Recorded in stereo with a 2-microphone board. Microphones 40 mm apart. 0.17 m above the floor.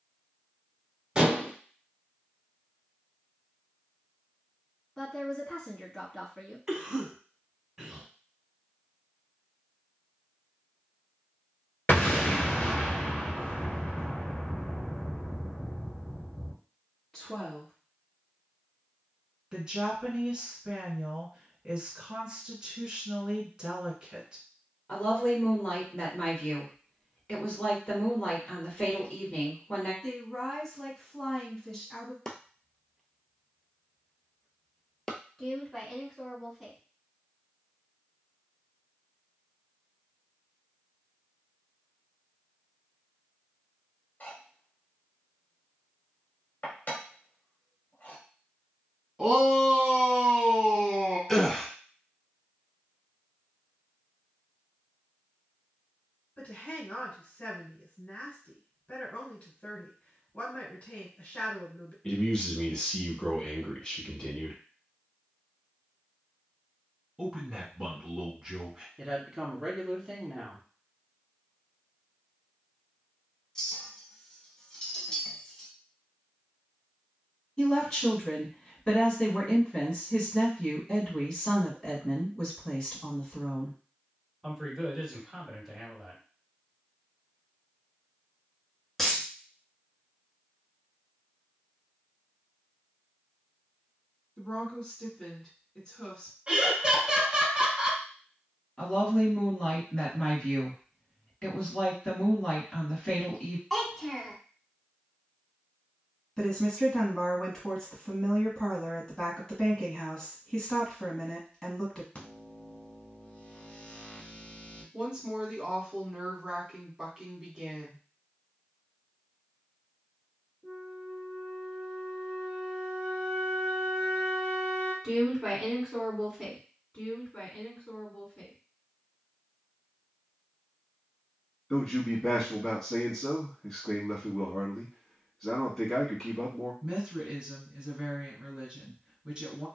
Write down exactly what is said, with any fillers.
But there was a passenger dropped off for you. twelve. The Japanese Spaniel is constitutionally delicate. A lovely moonlight met my view. It was like the moonlight on the fatal evening when the They rise like flying fish out of Doomed by inexorable fate. Oh! Ugh. But to hang on to seventy is nasty. Better only to thirty. One might retain a shadow of nobility. It amuses me to see you grow angry, she continued. Open that bundle, old Joe. It had become a regular thing now. He left children, but as they were infants, his nephew, Edwy, son of Edmund, was placed on the throne. Humphrey Good is incompetent to handle that. The bronco stiffened, its hoofs. A lovely moonlight met my view. It was like the moonlight on the fatal eve. Enter! But as Mister Dunbar went towards the familiar parlor at the back of the banking house, he stopped for a minute and looked at Once more the awful, nerve-wracking bucking began. Doomed by inexorable fate. Doomed by inexorable fate. Don't you be bashful about saying so, exclaimed Leffingwell heartily, because I don't think I could keep up more. Mithraism is a variant religion, which at one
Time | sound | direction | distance
1.1 | dishes clattering | 20° right (ahead or behind) | 1.5 m
5.0 | a woman speaking | 15° left (ahead or behind) | 1.2 m
6.7 | a cough | 15° right (ahead or behind) | 1.2 m
11.9 | an explosion | 65° left (ahead or behind) | 1.2 m
17.1 | a woman speaking | 15° left (ahead or behind) | 1.3 m
19.5 | a woman speaking | 20° right (ahead or behind) | 1.7 m
24.9 | a woman speaking | 35° left (ahead or behind) | 1.5 m
30.0 | a woman speaking | 15° left (ahead or behind) | 1.0 m
32.2 | chopping | 15° left (ahead or behind) | 0.5 m
35.4 | a woman speaking | 5° left (ahead or behind) | 1.3 m
44.2 | cutlery clinking | 55° left (ahead or behind) | 1.3 m
49.2 | a shout | 20° right (ahead or behind) | 1.6 m
51.3 | a gasp | 10° left (ahead or behind) | 0.5 m
56.4 | a woman speaking | 40° left (ahead or behind) | 1.4 m
62.0 | a man speaking | 20° left (ahead or behind) | 1.0 m
67.2 | a man speaking | 20° right (ahead or behind) | 1.6 m
69.0 | a woman speaking | 15° right (ahead or behind) | 1.1 m
73.5 | a clink | 20° left (ahead or behind) | 0.7 m
77.6 | a woman speaking | 20° left (ahead or behind) | 1.6 m
84.4 | a man speaking | 5° right (ahead or behind) | 2.0 m
89.0 | a dropped coin | 10° left (ahead or behind) | 0.9 m
94.4 | a woman speaking | 25° left (ahead or behind) | 1.6 m
96.5 | laughter | 25° right (ahead or behind) | 1.1 m
98.8 | a woman speaking | 25° left (ahead or behind) | 1.7 m
103.7 | a child speaking | 5° left (ahead or behind) | 0.6 m
106.4 | a woman speaking | 20° left (ahead or behind) | 1.4 m
112.2 | a microwave | 40° left (ahead or behind) | 1.0 m
114.9 | a woman speaking | 20° right (ahead or behind) | 1.1 m
120.6 | a flute | 15° left (ahead or behind) | 1.6 m
125.0 | a woman speaking | 10° right (ahead or behind) | 1.6 m
126.9 | a woman speaking | 35° left (ahead or behind) | 2.0 m
131.7 | a man speaking | 15° left (ahead or behind) | 1.2 m
136.8 | a woman speaking | 25° right (ahead or behind) | 1.8 m